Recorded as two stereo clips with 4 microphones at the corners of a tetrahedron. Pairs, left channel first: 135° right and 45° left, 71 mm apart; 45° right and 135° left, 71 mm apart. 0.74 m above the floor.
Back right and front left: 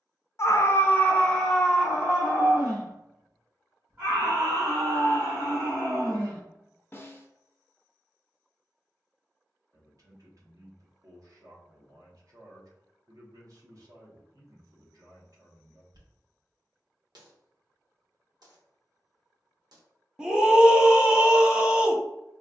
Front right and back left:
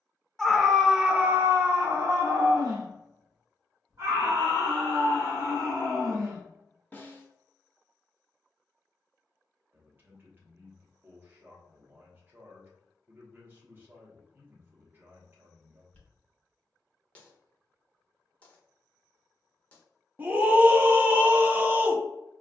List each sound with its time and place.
0.4 s a scream: 125° right, 0.7 m; by 6.4 s 90° left, 2.5 m
6.9 s a snare drum: 95° right, 0.6 m
9.7 s a man speaking: 75° left, 1.2 m
15.9 s a dropped coin: 25° left, 0.9 m
20.2 s a scream: 110° left, 0.7 m